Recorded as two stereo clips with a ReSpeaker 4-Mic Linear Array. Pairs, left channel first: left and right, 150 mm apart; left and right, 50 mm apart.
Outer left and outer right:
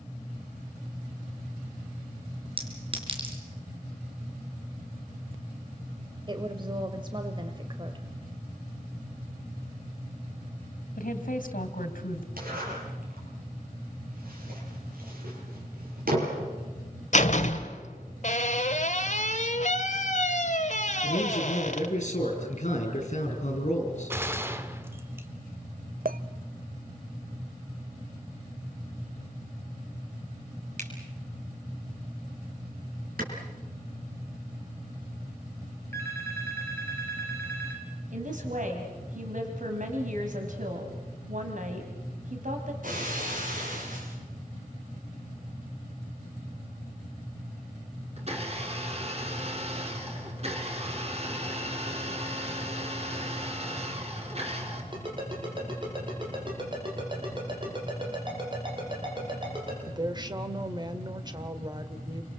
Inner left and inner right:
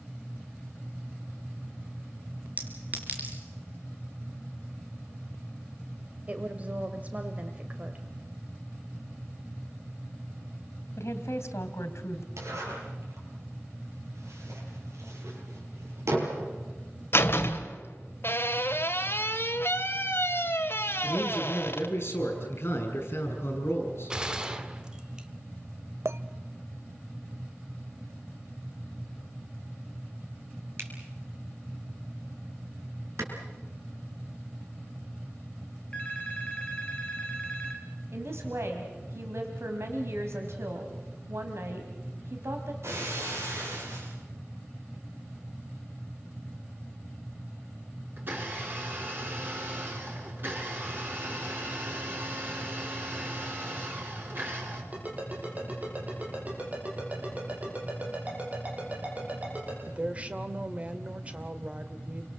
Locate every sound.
2.6 s a clink: 35° right (ahead or behind), 3.5 m
6.3 s a woman speaking: 30° right (ahead or behind), 1.6 m
11.0 s a woman speaking: 70° left (ahead or behind), 2.5 m
12.4 s a zipper: 85° right, 8 m
17.1 s a door slam: 55° left (ahead or behind), 1.6 m
21.0 s a man speaking: 50° left (ahead or behind), 6.5 m
24.1 s a gunshot: 15° right (ahead or behind), 1.5 m
26.1 s a clink: 75° right (ahead or behind), 0.9 m
30.8 s a finger snap: 55° right (ahead or behind), 6.5 m
33.2 s a clap: 80° right, 5.5 m
35.9 s a phone ringing: 20° left (ahead or behind), 4.5 m
38.1 s a woman speaking: 60° right (ahead or behind), 3.5 m
42.8 s breaking glass: 65° right (ahead or behind), 8 m
48.2 s a blender: 45° right (ahead or behind), 5.5 m
54.9 s a ringtone: 35° right (ahead or behind), 7.5 m
59.9 s a woman speaking: 30° right (ahead or behind), 1.9 m